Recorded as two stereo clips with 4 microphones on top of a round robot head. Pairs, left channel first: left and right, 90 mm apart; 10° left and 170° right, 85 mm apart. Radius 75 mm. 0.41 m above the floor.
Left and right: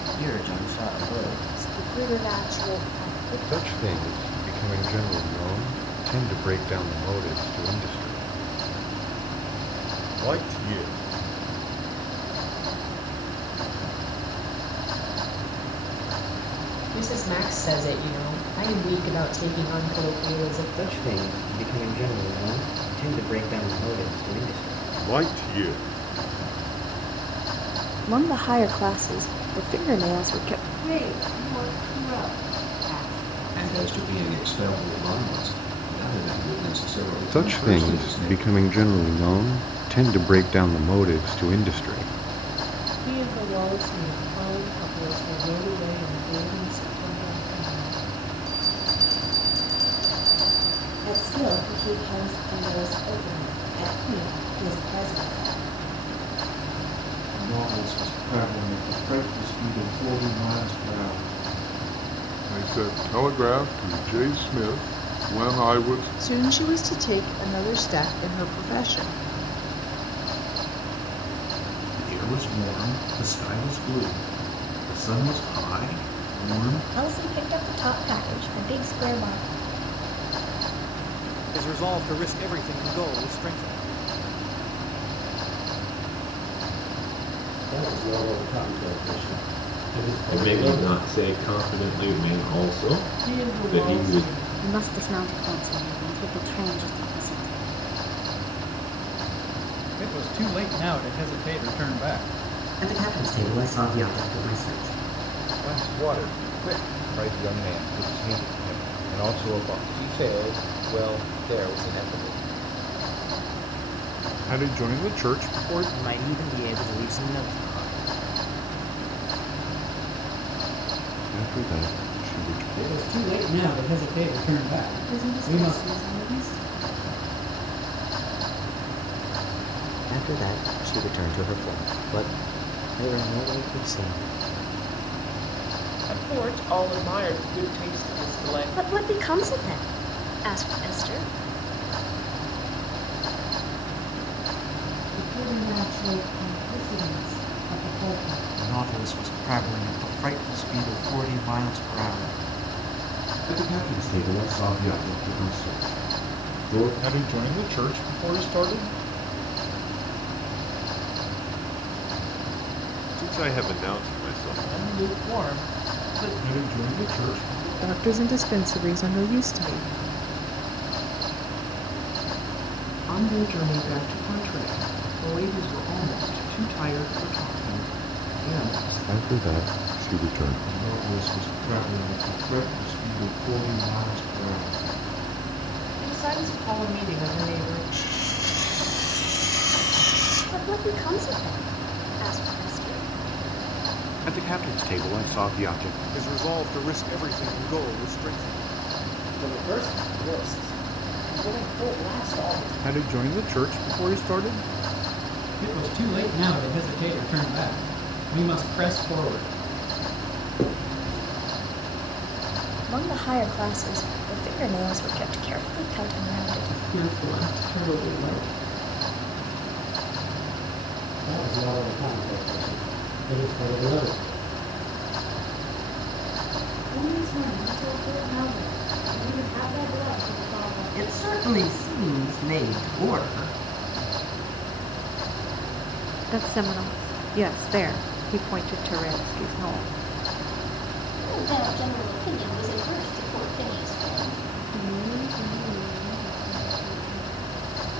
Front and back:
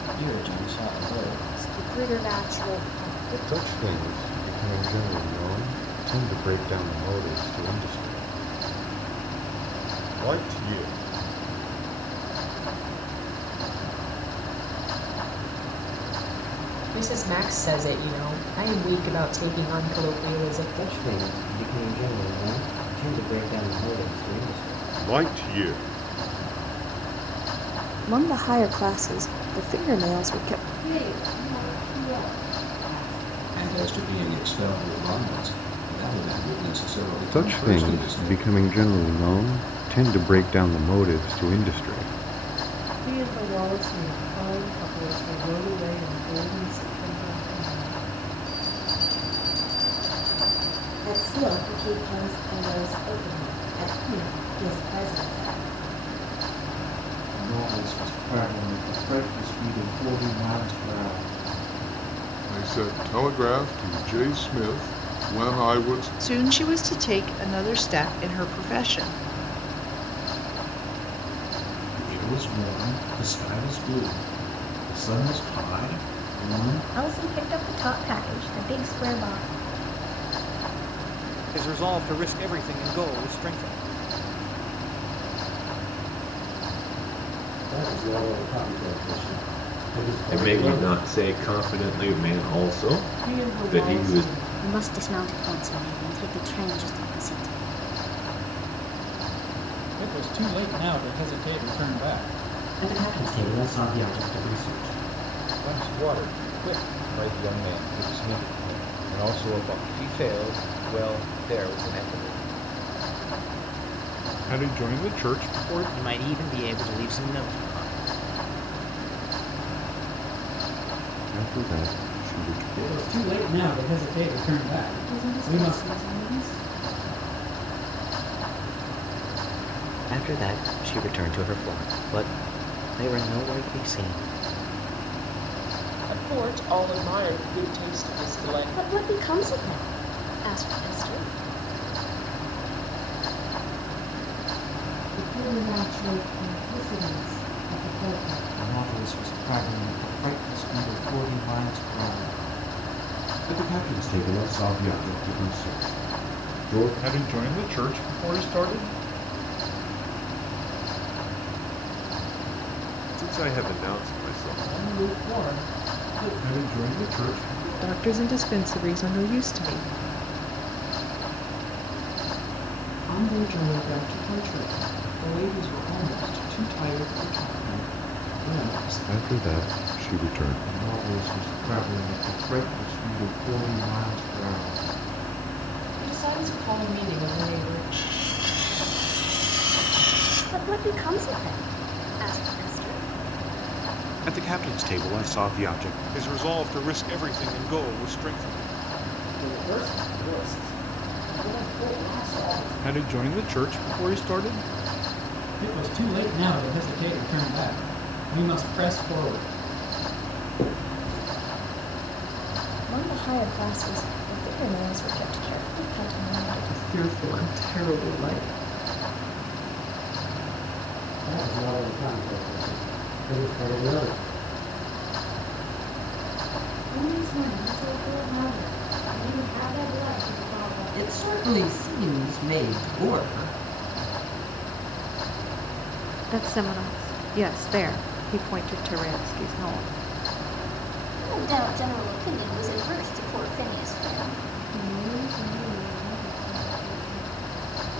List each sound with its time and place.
0.2 s a man speaking: 25° left, 2.5 m
1.8 s a woman speaking: 55° left, 2.0 m
3.5 s a man speaking: 165° right, 2.0 m
10.1 s a man speaking: 140° right, 2 m
16.9 s a woman speaking: 140° left, 2.5 m
20.8 s a man speaking: 15° left, 9.5 m
25.0 s a man speaking: 125° left, 1.1 m
28.1 s a woman speaking: 145° right, 0.9 m
30.8 s a woman speaking: 15° right, 5 m
33.5 s a man speaking: 125° right, 5 m
37.3 s a man speaking: 20° left, 0.7 m
43.0 s a woman speaking: 105° right, 2.5 m
48.5 s a bell: 45° right, 8 m
51.0 s a woman speaking: 105° right, 10 m
57.3 s a man speaking: 125° right, 8 m
62.5 s a man speaking: 75° right, 1.4 m
66.2 s a woman speaking: 90° left, 1.5 m
72.0 s a man speaking: 25° left, 5 m
77.0 s a woman speaking: 95° right, 2 m
81.5 s a man speaking: 135° left, 0.9 m
87.6 s a man speaking: 105° right, 9.5 m
90.3 s a man speaking: 60° left, 6 m
93.2 s a woman speaking: 115° right, 4.5 m
94.6 s a woman speaking: 90° right, 1.1 m
100.0 s a man speaking: 170° right, 2.5 m
102.8 s a man speaking: 30° right, 5 m
105.6 s a man speaking: 160° right, 1.9 m
109.9 s a man speaking: 70° right, 1.9 m
114.5 s a man speaking: 50° right, 0.9 m
115.9 s a man speaking: 75° left, 1.2 m
121.3 s a man speaking: 175° left, 1.0 m
122.8 s a man speaking: 115° right, 8 m
124.9 s a woman speaking: 30° right, 7.5 m
130.1 s a man speaking: 80° left, 1.4 m
136.1 s a woman speaking: 165° left, 2.5 m
138.8 s a woman speaking: straight ahead, 2 m
145.2 s a woman speaking: 110° right, 9.5 m
148.6 s a man speaking: straight ahead, 4 m
153.5 s a man speaking: 40° left, 5 m
157.0 s a man speaking: 95° right, 2 m
163.2 s a man speaking: 25° left, 1.3 m
164.7 s a woman speaking: 10° right, 3 m
166.4 s a man speaking: 105° right, 5.5 m
167.8 s a woman speaking: 70° right, 1.0 m
173.1 s a woman speaking: 20° left, 4.5 m
179.1 s a man speaking: 80° right, 1.0 m
180.7 s a man speaking: 100° right, 5.5 m
186.0 s a woman speaking: 165° right, 3.5 m
187.9 s cutlery clinking: 40° left, 7 m
190.5 s a woman speaking: 130° left, 2 m
194.3 s a man speaking: 115° left, 1.2 m
196.1 s a man speaking: 100° left, 0.9 m
199.4 s a man speaking: 10° right, 8.5 m
202.8 s a man speaking: 90° right, 0.9 m
205.6 s a man speaking: 130° right, 5 m
210.6 s a finger snap: 10° left, 7 m
212.9 s a woman speaking: 10° right, 2.5 m
216.7 s a woman speaking: 65° left, 5 m
221.2 s a man speaking: 80° right, 8 m
226.9 s a woman speaking: 135° right, 7 m
230.9 s a woman speaking: 155° right, 4 m
236.3 s a woman speaking: 125° right, 1.0 m
241.2 s a woman speaking: 130° left, 2.5 m
244.7 s a woman speaking: 125° right, 8 m